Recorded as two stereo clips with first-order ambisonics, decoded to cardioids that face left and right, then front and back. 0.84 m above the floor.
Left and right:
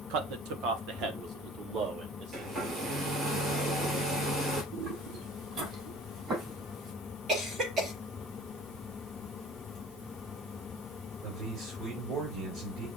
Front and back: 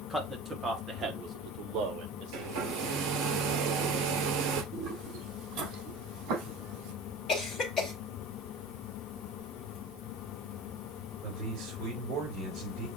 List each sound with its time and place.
0.1 s a man speaking: 85° right, 1.0 m; by 2.3 s 140° right, 1.6 m
2.3 s a hair dryer: 155° right, 2.5 m
4.7 s footsteps: 120° right, 2 m; by 6.9 s 155° right, 2.5 m
7.3 s a cough: 40° right, 1.2 m
11.2 s a man speaking: 120° right, 4 m